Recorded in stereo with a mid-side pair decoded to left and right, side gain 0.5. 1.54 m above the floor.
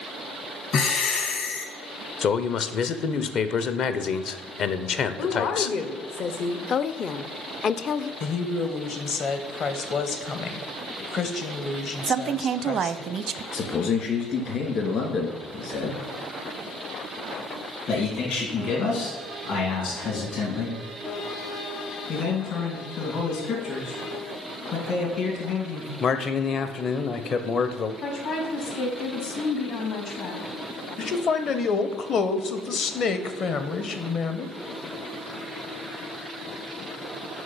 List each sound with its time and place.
0.7 s breathing: 55° left, 1.5 m
2.2 s a man speaking: 55° left, 0.8 m
5.2 s a woman speaking: 65° left, 1.0 m
6.7 s a woman speaking: 50° left, 0.5 m
8.2 s a woman speaking: 60° left, 1.2 m
12.0 s a woman speaking: 50° right, 0.6 m
13.5 s a man speaking: 60° left, 2.5 m
17.9 s a man speaking: 65° left, 3 m
22.1 s a man speaking: 65° left, 3 m
26.0 s a man speaking: 50° left, 0.8 m
28.0 s a woman speaking: 70° left, 2.5 m
31.0 s a man speaking: 50° left, 0.9 m